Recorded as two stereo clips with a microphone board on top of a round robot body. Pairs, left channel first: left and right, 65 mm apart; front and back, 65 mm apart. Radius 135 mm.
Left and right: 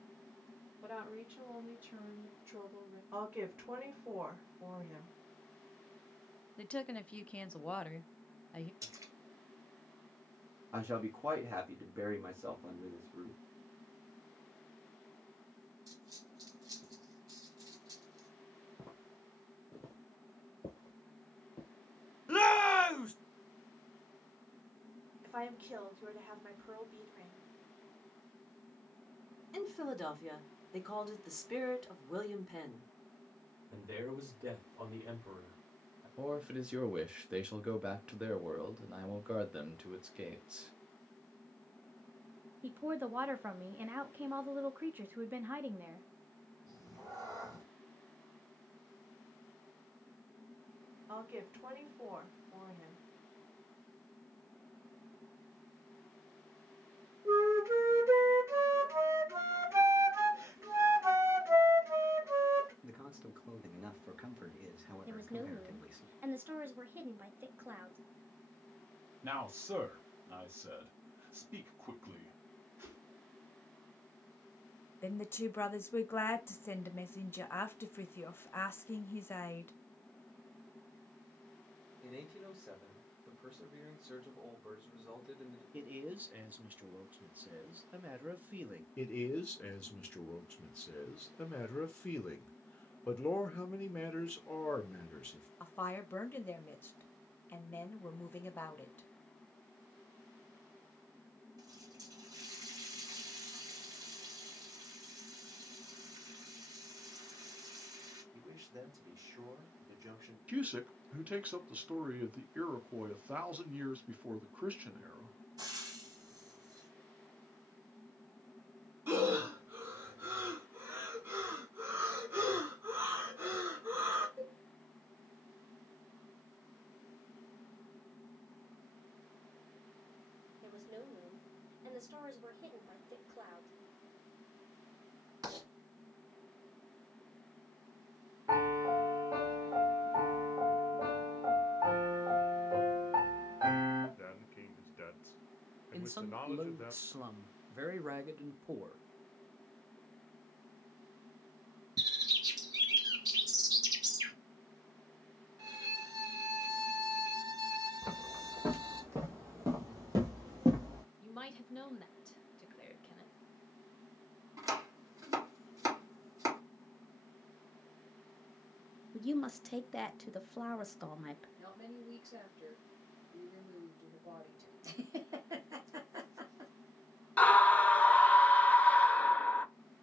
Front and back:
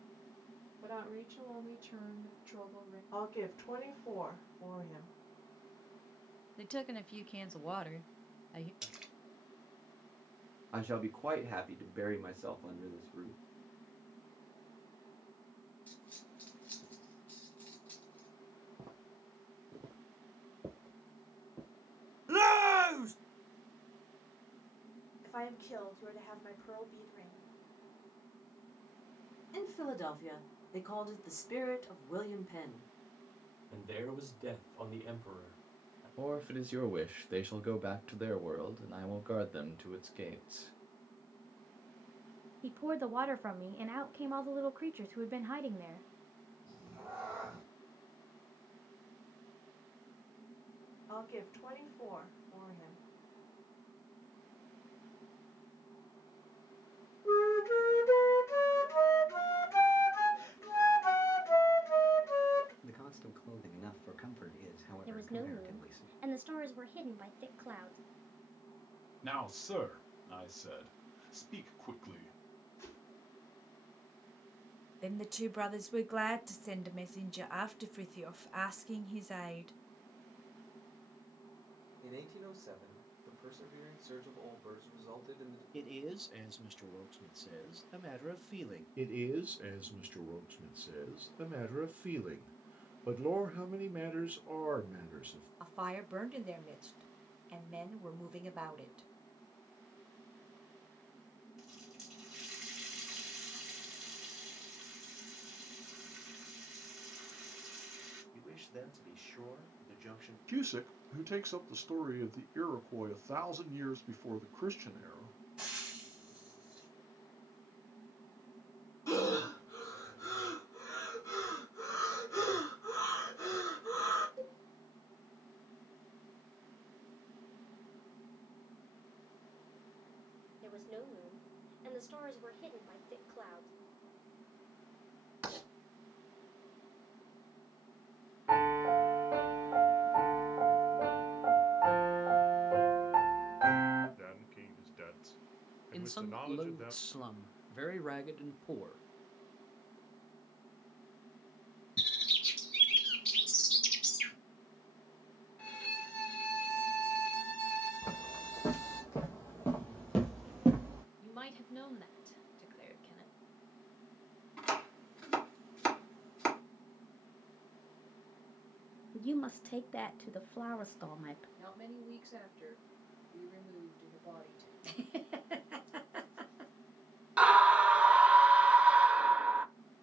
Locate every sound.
0.8 s a woman speaking: 165° right, 1.5 m; by 3.0 s 105° right, 1.6 m
3.1 s a woman speaking: 35° right, 1.8 m
6.6 s a woman speaking: 45° left, 0.6 m
8.8 s a splash: 100° right, 1.2 m
10.7 s a man speaking: 125° right, 1.1 m
15.9 s a dropped coin: 65° right, 1.3 m
18.8 s footsteps: 160° right, 1.1 m; by 21.7 s 70° left, 0.9 m
22.3 s a shout: 155° left, 0.8 m
25.2 s a woman speaking: 30° right, 1.6 m
29.5 s a woman speaking: 5° right, 1.4 m
33.7 s a man speaking: 130° right, 1.9 m
36.2 s a man speaking: 145° right, 0.8 m
42.6 s a woman speaking: 140° right, 0.8 m
46.7 s a cat meowing: 120° right, 2 m
51.1 s a woman speaking: 35° right, 1.8 m
57.2 s a flute: 45° right, 0.6 m
62.8 s a man speaking: 45° right, 1.1 m
65.1 s a woman speaking: 130° right, 0.9 m
69.2 s a man speaking: 90° right, 1.4 m
72.8 s a whoosh: 40° right, 2.5 m
75.0 s a woman speaking: 95° left, 0.9 m
82.0 s a man speaking: 170° right, 1.4 m
85.7 s a man speaking: 100° right, 0.9 m
89.0 s a man speaking: 140° left, 0.8 m
95.6 s a woman speaking: 115° left, 0.9 m
101.6 s a running tap: 95° right, 2.5 m
108.3 s a man speaking: 95° right, 2 m
110.5 s a man speaking: 155° right, 1.0 m
115.6 s frying: 105° right, 2.5 m
119.1 s breathing: 40° right, 2.5 m
124.4 s a cowbell: 155° right, 1.6 m
130.6 s a woman speaking: 105° right, 2.5 m
135.4 s writing: 115° right, 2.5 m
138.5 s a piano: 125° right, 1.8 m
144.2 s a man speaking: 100° left, 0.8 m
145.9 s a man speaking: 65° right, 0.7 m
152.0 s a bird: 75° right, 1.6 m
155.6 s a violin: 65° right, 1.4 m
158.0 s footsteps: 30° right, 1.5 m; by 161.0 s 135° right, 0.7 m
161.2 s a woman speaking: 40° left, 1.1 m
164.6 s chopping: 75° right, 2.0 m
169.1 s a woman speaking: 5° left, 0.7 m
171.6 s a woman speaking: 115° right, 2.5 m
174.8 s a giggle: 110° right, 1.2 m
177.4 s a scream: 130° left, 0.6 m